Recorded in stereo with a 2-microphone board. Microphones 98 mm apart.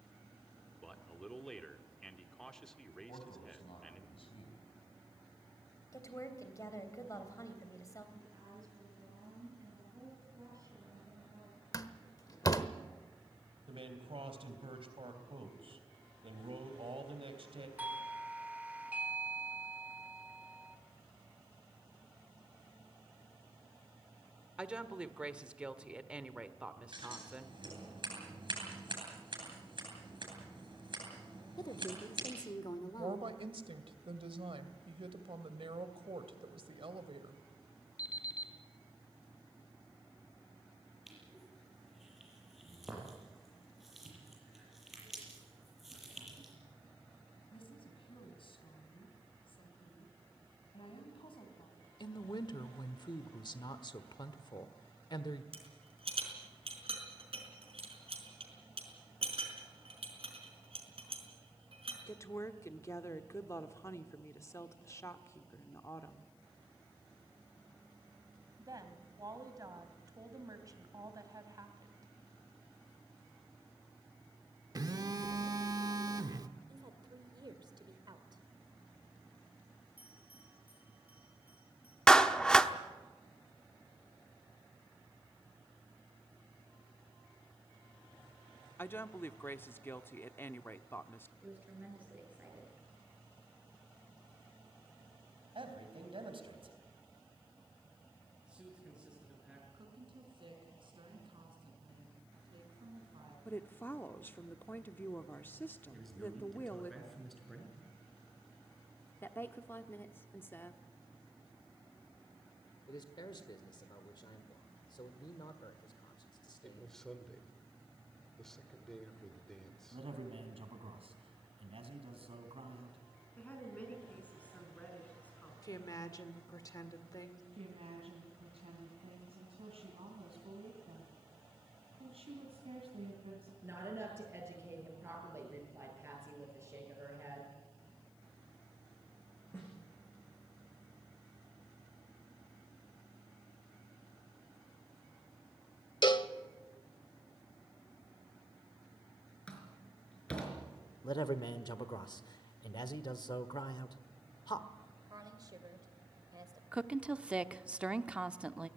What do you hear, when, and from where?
0.8 s a man speaking: 5° left (ahead or behind), 1.3 m
3.1 s a man speaking: 70° left (ahead or behind), 3.5 m
5.9 s a woman speaking: 35° left (ahead or behind), 3 m
8.2 s a woman speaking: 35° right (ahead or behind), 8.5 m
11.7 s a door slam: 40° left (ahead or behind), 1.0 m
13.7 s a man speaking: 70° right (ahead or behind), 3.5 m
17.8 s a doorbell: 15° right (ahead or behind), 1.3 m
24.6 s a woman speaking: 10° right (ahead or behind), 1.2 m
26.9 s scissors: 55° right (ahead or behind), 9.5 m
31.6 s a woman speaking: 45° left (ahead or behind), 1.4 m
33.0 s a woman speaking: 70° right (ahead or behind), 1.8 m
38.0 s an alarm clock: 40° left (ahead or behind), 2 m
41.1 s crushing: centre (ahead or behind), 7 m
47.5 s a woman speaking: 65° left (ahead or behind), 4 m
52.0 s a woman speaking: 50° left (ahead or behind), 1.1 m
55.5 s a rattle: 80° right, 5 m
62.1 s a woman speaking: 30° left (ahead or behind), 1.0 m
68.6 s a woman speaking: 40° right (ahead or behind), 2.5 m
74.8 s a phone buzzing: 40° right (ahead or behind), 1.0 m
76.7 s a woman speaking: 50° right (ahead or behind), 2 m
80.0 s a bell: 15° right (ahead or behind), 7 m
82.1 s a clap: 10° left (ahead or behind), 1.0 m
88.8 s a woman speaking: 25° left (ahead or behind), 0.7 m
91.4 s a woman speaking: 15° right (ahead or behind), 8.5 m
95.5 s a man speaking: 65° right (ahead or behind), 3.5 m
98.4 s a man speaking: 10° right (ahead or behind), 6 m
99.7 s a woman speaking: 60° right (ahead or behind), 5.5 m
103.5 s a woman speaking: 20° left (ahead or behind), 0.7 m
105.9 s a man speaking: centre (ahead or behind), 5.5 m
109.2 s a woman speaking: 25° left (ahead or behind), 0.8 m
112.9 s a man speaking: 50° left (ahead or behind), 1.4 m
116.6 s a man speaking: 5° left (ahead or behind), 2.0 m
119.9 s a man speaking: 75° right (ahead or behind), 3.5 m
123.4 s a woman speaking: 15° left (ahead or behind), 6 m
125.6 s a woman speaking: 40° left (ahead or behind), 1.7 m
127.5 s a woman speaking: 80° right, 3.5 m
133.6 s a woman speaking: 25° right (ahead or behind), 9 m
139.5 s a snare drum: 25° left (ahead or behind), 7.5 m
146.0 s a cowbell: 55° left (ahead or behind), 0.8 m
149.5 s a door slam: 10° left (ahead or behind), 4.5 m
151.0 s a man speaking: 50° left (ahead or behind), 1.2 m
155.1 s a woman speaking: 40° right (ahead or behind), 2 m
156.7 s a woman speaking: 10° right (ahead or behind), 0.7 m